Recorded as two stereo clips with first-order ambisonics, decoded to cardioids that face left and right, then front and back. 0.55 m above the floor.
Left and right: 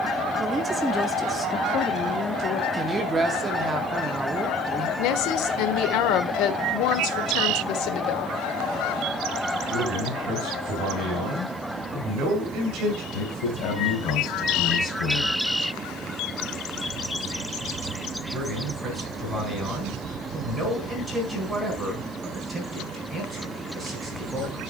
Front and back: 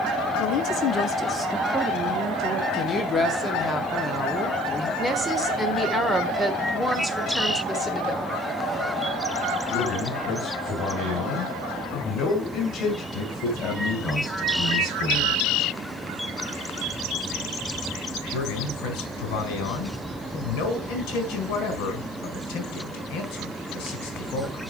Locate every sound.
0.4 s a woman speaking: 25° right, 1.3 m; by 2.6 s 120° left, 1.5 m
2.7 s a woman speaking: 30° right, 1.3 m
5.0 s a woman speaking: 90° left, 1.5 m
9.7 s a man speaking: 50° right, 4 m
13.1 s a man speaking: 55° left, 3.5 m
18.3 s a man speaking: 5° right, 4.5 m